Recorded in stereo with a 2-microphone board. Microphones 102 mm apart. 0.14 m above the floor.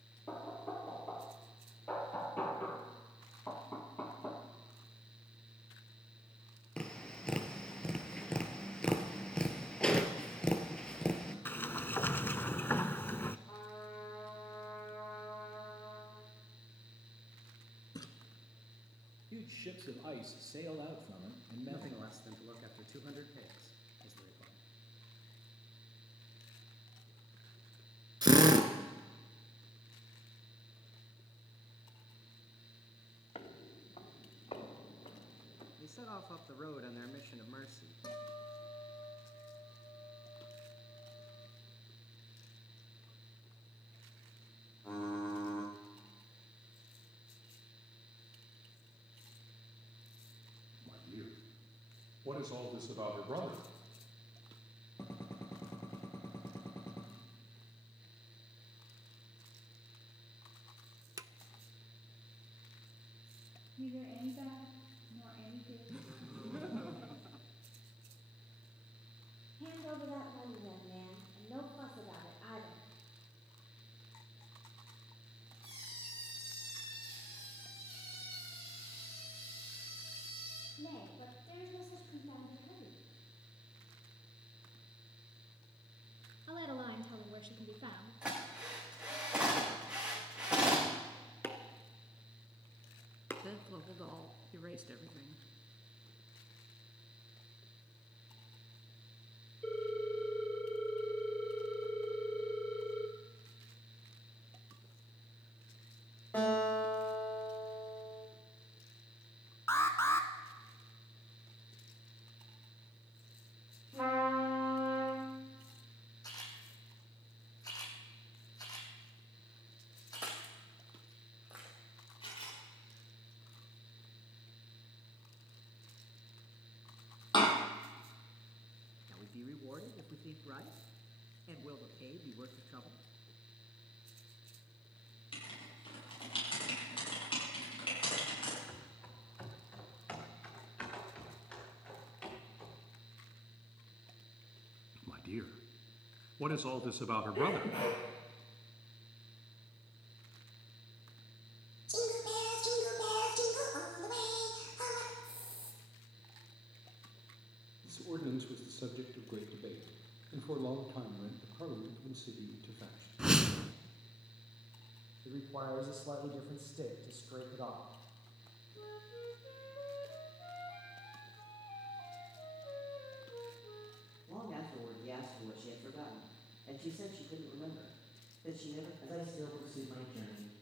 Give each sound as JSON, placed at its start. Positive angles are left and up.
{"t": 0.3, "sound": "knocking", "side_deg": 15, "distance_m": 3.0}
{"t": 6.8, "sound": "tapping", "side_deg": 10, "distance_m": 1.8}
{"t": 11.4, "sound": "a sliding door", "side_deg": 20, "distance_m": 0.5}
{"t": 13.5, "sound": "a trumpet", "side_deg": 35, "distance_m": 5.0}
{"t": 17.9, "sound": "a splash", "side_deg": 40, "distance_m": 1.2}
{"t": 19.3, "sound": "a man speaking", "side_deg": -35, "distance_m": 2.5}
{"t": 21.7, "sound": "a man speaking", "side_deg": -40, "distance_m": 1.5}
{"t": 28.2, "sound": "a drill", "side_deg": -40, "distance_m": 1.5}
{"t": 33.4, "sound": "footsteps", "side_deg": 75, "distance_m": 1.7}
{"t": 35.8, "sound": "a man speaking", "side_deg": 30, "distance_m": 1.1}
{"t": 38.0, "sound": "a guitar", "side_deg": 45, "distance_m": 2.5}
{"t": 44.8, "sound": "typing on a keyboard", "side_deg": 15, "distance_m": 6.0}
{"t": 50.7, "sound": "a man speaking", "side_deg": -45, "distance_m": 5.0}
{"t": 55.0, "sound": "a gunshot", "side_deg": 25, "distance_m": 2.5}
{"t": 61.2, "sound": "a drawer", "side_deg": -35, "distance_m": 0.5}
{"t": 63.8, "sound": "a woman speaking", "side_deg": -20, "distance_m": 3.5}
{"t": 65.9, "sound": "laughter", "side_deg": -10, "distance_m": 1.0}
{"t": 69.6, "sound": "a woman speaking", "side_deg": 10, "distance_m": 4.0}
{"t": 75.6, "sound": "a squeak", "side_deg": 65, "distance_m": 7.0}
{"t": 80.8, "sound": "a woman speaking", "side_deg": 80, "distance_m": 8.0}
{"t": 86.5, "sound": "a woman speaking", "side_deg": -50, "distance_m": 1.7}
{"t": 88.2, "sound": "a drill", "side_deg": -10, "distance_m": 9.5}
{"t": 91.4, "sound": "chopping", "side_deg": 25, "distance_m": 1.8}
{"t": 93.4, "sound": "a woman speaking", "side_deg": -15, "distance_m": 1.3}
{"t": 99.6, "sound": "a ringtone", "side_deg": 15, "distance_m": 2.0}
{"t": 106.3, "sound": "a guitar", "side_deg": 15, "distance_m": 8.5}
{"t": 109.7, "sound": "an alarm", "side_deg": 25, "distance_m": 1.7}
{"t": 113.9, "sound": "a trumpet", "side_deg": -15, "distance_m": 8.5}
{"t": 116.2, "sound": "a camera shutter", "side_deg": 40, "distance_m": 3.5}
{"t": 120.1, "sound": "crushing", "side_deg": -15, "distance_m": 4.0}
{"t": 122.2, "sound": "a camera shutter", "side_deg": 60, "distance_m": 10.0}
{"t": 127.3, "sound": "a door slam", "side_deg": 50, "distance_m": 3.5}
{"t": 129.1, "sound": "a man speaking", "side_deg": -25, "distance_m": 1.3}
{"t": 135.3, "sound": "writing", "side_deg": 55, "distance_m": 9.0}
{"t": 138.7, "sound": "running footsteps", "side_deg": 20, "distance_m": 3.0}
{"t": 144.9, "sound": "a man speaking", "side_deg": -15, "distance_m": 1.0}
{"t": 147.3, "sound": "a sneeze", "side_deg": 65, "distance_m": 4.0}
{"t": 151.9, "sound": "singing", "side_deg": 45, "distance_m": 4.5}
{"t": 155.2, "sound": "a hiss", "side_deg": -55, "distance_m": 3.0}
{"t": 157.8, "sound": "a man speaking", "side_deg": -40, "distance_m": 3.5}
{"t": 163.2, "sound": "a whoosh", "side_deg": -10, "distance_m": 0.5}
{"t": 165.2, "sound": "a man speaking", "side_deg": -55, "distance_m": 4.5}
{"t": 168.8, "sound": "a flute", "side_deg": 60, "distance_m": 2.5}
{"t": 174.3, "sound": "a man speaking", "side_deg": 15, "distance_m": 8.5}
{"t": 179.0, "sound": "a man speaking", "side_deg": 15, "distance_m": 7.5}